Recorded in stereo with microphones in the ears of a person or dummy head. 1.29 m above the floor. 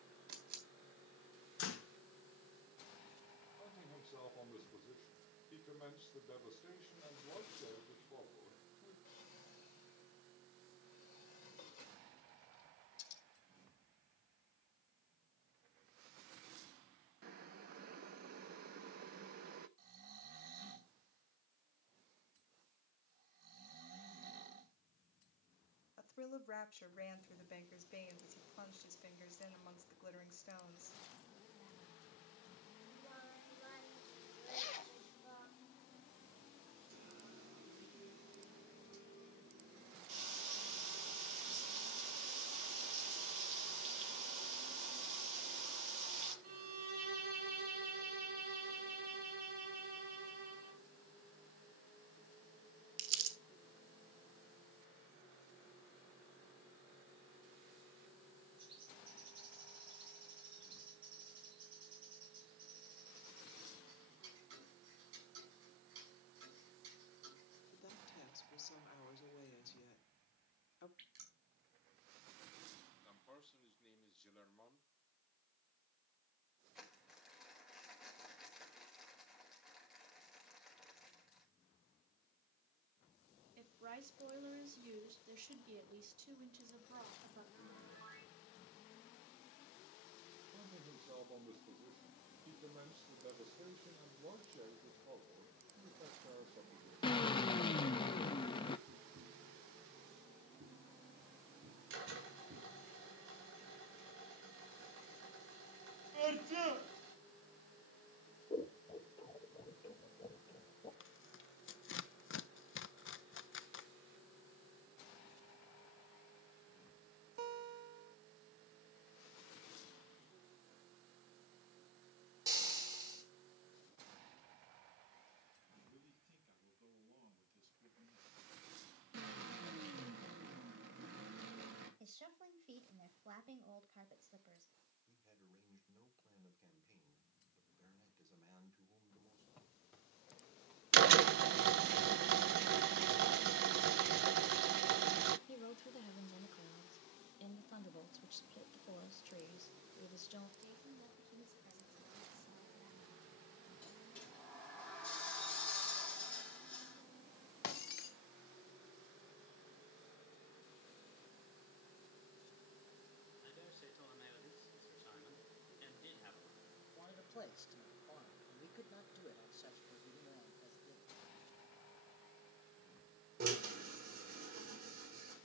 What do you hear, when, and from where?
0.3 s a camera shutter: 65° right (ahead or behind), 3 m
1.6 s a door slam: 70° left (ahead or behind), 1.1 m
3.6 s a man speaking: centre (ahead or behind), 4 m
9.1 s a drawer: 40° left (ahead or behind), 3 m
13.0 s scissors: 60° left (ahead or behind), 2.5 m
17.2 s boiling: 50° right (ahead or behind), 0.7 m
19.8 s snoring: 55° right (ahead or behind), 1.7 m
26.0 s a woman speaking: 60° left (ahead or behind), 1.7 m
32.9 s singing: centre (ahead or behind), 5 m
34.5 s a zipper: 40° left (ahead or behind), 1.0 m
36.9 s singing: 60° right (ahead or behind), 8.5 m
40.1 s frying: 50° right (ahead or behind), 6.5 m
46.4 s a violin: 60° right (ahead or behind), 4.5 m
53.0 s crumpling: 75° right (ahead or behind), 2.0 m
58.6 s a bird: 40° right (ahead or behind), 6 m
63.9 s ticking: 85° right, 7.5 m
67.7 s a woman speaking: 60° left (ahead or behind), 2.5 m
71.0 s dripping: 65° right (ahead or behind), 5.5 m
73.0 s a man speaking: centre (ahead or behind), 3 m
76.8 s crumpling: 10° right (ahead or behind), 5 m
83.6 s a woman speaking: 60° right (ahead or behind), 2.5 m
87.5 s a piano: 85° right, 7.5 m
90.5 s a man speaking: 35° right (ahead or behind), 2.5 m
97.0 s a drill: 35° left (ahead or behind), 0.5 m
98.9 s tapping: 55° right (ahead or behind), 1.6 m
101.9 s a drill: 75° right (ahead or behind), 6 m
106.1 s a scream: 40° right (ahead or behind), 1.3 m
108.5 s scissors: 20° left (ahead or behind), 1.2 m
111.0 s tearing paper: 65° left (ahead or behind), 0.6 m
117.4 s a guitar: 55° right (ahead or behind), 0.7 m
122.5 s frying: 30° right (ahead or behind), 3.5 m
125.7 s a man speaking: 60° right (ahead or behind), 9.5 m
129.1 s a drill: 70° right (ahead or behind), 2.5 m
132.0 s a woman speaking: 45° right (ahead or behind), 1.2 m
135.1 s a man speaking: 25° right (ahead or behind), 4 m
139.6 s footsteps: centre (ahead or behind), 4.5 m; by 140.8 s 10° right (ahead or behind), 4 m
140.9 s a drill: 65° right (ahead or behind), 0.5 m
145.5 s a woman speaking: 35° left (ahead or behind), 1.2 m
150.6 s a woman speaking: 65° right (ahead or behind), 2.5 m
153.8 s a sliding door: 5° left (ahead or behind), 3.5 m
157.6 s breaking glass: 60° left (ahead or behind), 1.3 m
163.4 s a man speaking: 10° left (ahead or behind), 4 m
166.9 s a man speaking: 15° left (ahead or behind), 2 m
173.4 s a drill: 60° right (ahead or behind), 4 m